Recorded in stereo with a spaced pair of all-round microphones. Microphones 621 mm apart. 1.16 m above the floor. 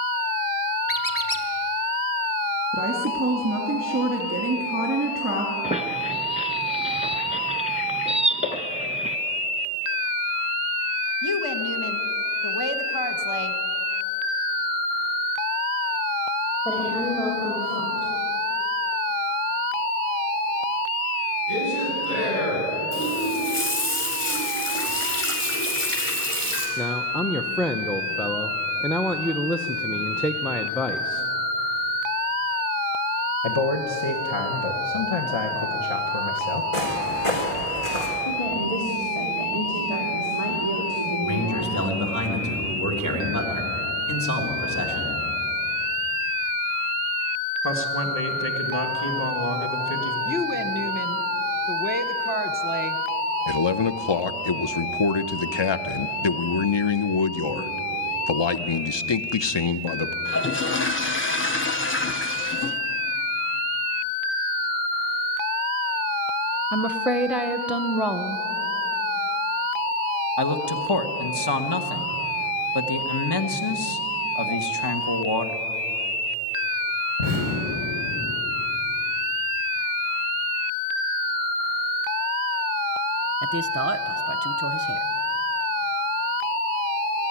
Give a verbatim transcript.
But I suppose nothing short of getting caught in a trap. You win, Newman. The way the cards lay. But the unwelcome thought. Is it there? Now, I'm your friend, old fellow, and I want you to listen to me and take my advice. I board to save time, but sometimes I cook a chop for myself. Then this suspect that ancient darkness might yield to the Rangers fell in behind the two who were carrying Butler in solemn procession. Consequently, they could not keep on longer than fifty. You win, Newman. The way the cards lay. At eleven o'clock, it was reported to the captain that we were nearing the wood yard, the light being distinctly seen by the... I'm afraid I have done wrong. I looked to port and saw nothing but the immenseness of these tranquil waters. At this thought, Passepartout tore his hair.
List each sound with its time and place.
0.9 s a squeak: 30° left (ahead or behind), 1.5 m
2.7 s a woman speaking: 20° right (ahead or behind), 2.5 m
5.6 s a squeak: 10° right (ahead or behind), 1.2 m
11.2 s a woman speaking: 40° left (ahead or behind), 1.2 m
16.6 s a woman speaking: 5° left (ahead or behind), 7 m
21.5 s a man speaking: 70° left (ahead or behind), 9 m
22.9 s a running tap: 20° left (ahead or behind), 4.5 m
26.8 s a man speaking: centre (ahead or behind), 0.7 m
33.4 s a man speaking: 45° left (ahead or behind), 1.3 m
36.7 s footsteps: 60° left (ahead or behind), 5.5 m; by 38.1 s 50° left (ahead or behind), 4.5 m
38.2 s a woman speaking: 85° left, 2.5 m
41.2 s a man speaking: 25° left (ahead or behind), 3.5 m
47.6 s a man speaking: 20° left (ahead or behind), 2 m
50.2 s a woman speaking: 15° right (ahead or behind), 1.1 m
53.5 s a man speaking: 45° left (ahead or behind), 0.7 m
60.2 s a toilet flushing: 20° left (ahead or behind), 0.8 m
66.7 s a woman speaking: centre (ahead or behind), 0.7 m
70.4 s a man speaking: 40° left (ahead or behind), 1.3 m
77.2 s an explosion: 85° left, 6.5 m
83.4 s a man speaking: 25° right (ahead or behind), 0.6 m